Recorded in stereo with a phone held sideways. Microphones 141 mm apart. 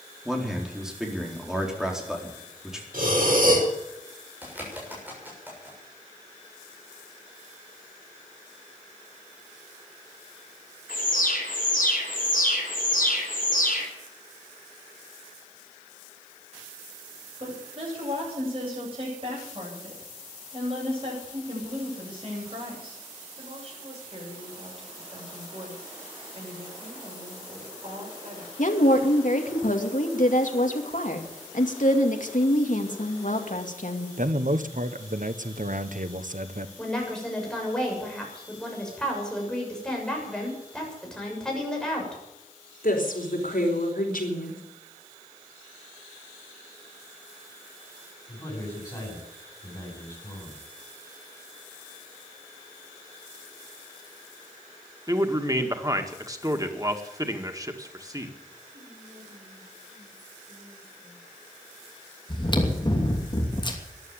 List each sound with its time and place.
0.2 s a man speaking: 5° right (ahead or behind), 4 m
2.9 s breathing: 85° right, 5.5 m
4.4 s a bird: 10° right (ahead or behind), 7 m
10.9 s an alarm: 75° left (ahead or behind), 4 m
17.4 s a woman speaking: 40° right (ahead or behind), 9.5 m
23.4 s a woman speaking: 45° right (ahead or behind), 7 m
28.6 s a woman speaking: 65° left (ahead or behind), 2.5 m
34.2 s a man speaking: 65° right (ahead or behind), 1.0 m
36.8 s a woman speaking: 5° left (ahead or behind), 7 m
42.8 s a woman speaking: 85° left, 4.5 m
48.3 s a man speaking: 25° left (ahead or behind), 9.5 m
55.1 s a man speaking: 25° right (ahead or behind), 1.9 m
58.7 s whispering: 60° right (ahead or behind), 6 m
62.3 s chewing: 35° left (ahead or behind), 3 m